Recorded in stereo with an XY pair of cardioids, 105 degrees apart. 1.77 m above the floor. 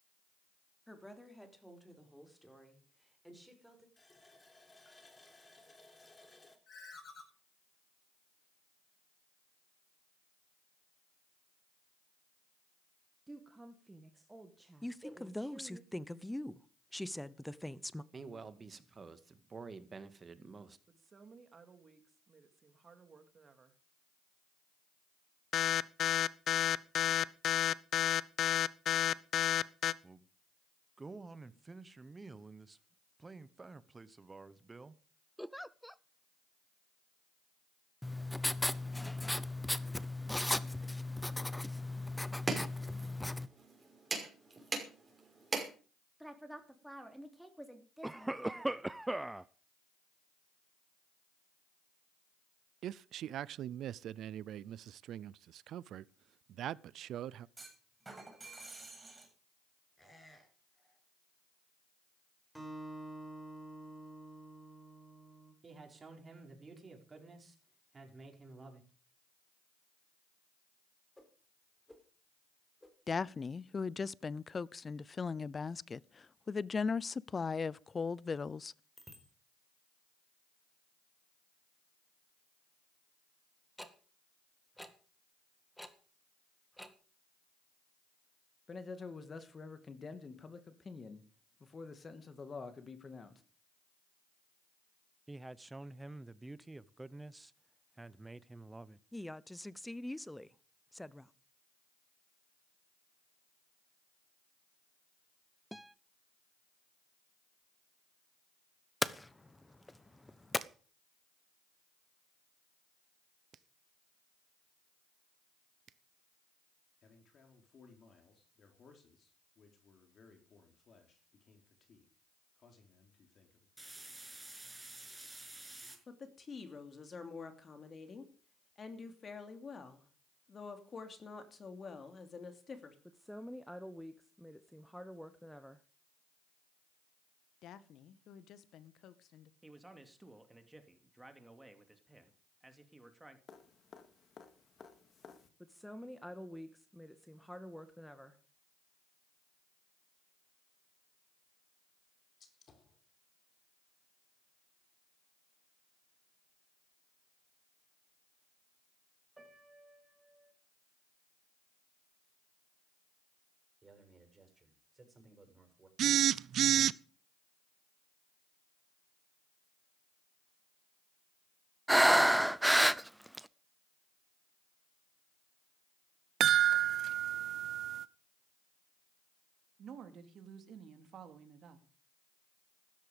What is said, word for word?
Her brother had told her the whole story, and she felt it. Do come, Phoenix, old chap. You think of those who think of you, she said with a faint smile. It may well be supposed that Bori benefited most. But so many idle weeks made it seem harder work than ever. Well, go on and finish your meal in this plain fireplace of ours, Bill. But I forgot the flour, and the cake was a dismal. If she actually missed, at any rate, Missus Stringham's discomfort, that but showed how... He had shown him the beauty of goodness and made him love it. Daphne, who had just been coaxed into filling a basket with a generous supply of cold victuals, Benedetto was thus forever condemned in public opinion before the sentence of the law could be pronounced. He had shown him the beauty of goodness and made him love it. He ought to succeed easily, said Ralph. Having traveled forty miles, their horses, which were very poor in flesh, became fatigued, causing them to think of... But the tea roses are more accommodating and do fairly well, though of course not so well as in a stiffer. But so many idle weeks made it seem harder work than ever. Daphne, who had just been coaxed into... He was on his stool in a jiffy, driving away with his pen, as if he were trying... But so many idle weeks made it seem harder work than ever. The other made a gesture, said something about northward. Nor did he lose any in following it up.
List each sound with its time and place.
0.9 s a woman speaking: 5° left, 3.5 m; by 3.9 s 5° right, 6.5 m
4.0 s a running tap: 20° left, 3.5 m
6.7 s a ringtone: 50° left, 10 m
13.3 s a woman speaking: 15° right, 1.9 m
14.8 s a woman speaking: 5° left, 1.0 m
18.1 s a man speaking: 35° right, 2 m
20.9 s a woman speaking: 40° right, 3 m
25.5 s an alarm: 55° left, 0.6 m
30.0 s a man speaking: 25° right, 1.2 m
35.4 s a giggle: straight ahead, 0.6 m
38.0 s writing: 5° left, 0.8 m
42.5 s chopping: 25° right, 5.5 m
46.2 s a woman speaking: 5° right, 3.5 m
48.0 s a cough: 10° right, 0.6 m
52.8 s a man speaking: 70° right, 0.6 m
57.6 s a clunk: 20° right, 8 m
60.0 s a squeak: 10° left, 8.5 m
62.5 s a guitar: 5° right, 6.5 m
65.6 s a man speaking: 30° right, 5.5 m
71.2 s a whoosh: 5° left, 4.5 m
73.1 s a woman speaking: 30° left, 0.6 m
79.0 s a bicycle bell: 5° left, 4.5 m
83.8 s ticking: straight ahead, 2 m
88.7 s a man speaking: 30° left, 2.5 m
95.3 s a man speaking: 15° right, 0.9 m
99.1 s a woman speaking: 5° left, 0.8 m
105.7 s a guitar: straight ahead, 0.7 m
109.0 s hammering: 10° left, 0.9 m
110.6 s a finger snap: 60° right, 0.9 m
117.0 s a man speaking: 45° left, 4.5 m
123.8 s frying: 10° right, 5.5 m
126.1 s a woman speaking: 35° left, 3 m
133.1 s a woman speaking: straight ahead, 1.1 m
137.6 s a woman speaking: 70° left, 1.6 m
139.6 s a man speaking: 15° right, 2.5 m
143.5 s dripping: 45° left, 2.5 m
145.6 s a woman speaking: straight ahead, 1.6 m
152.4 s a gunshot: 45° left, 4 m
159.4 s a piano: 15° right, 7 m
163.8 s a man speaking: 25° right, 7 m
166.0 s a phone buzzing: 70° right, 0.5 m
171.9 s breathing: 5° right, 0.6 m
176.4 s a chime: 65° right, 0.6 m
179.8 s a woman speaking: 60° right, 3 m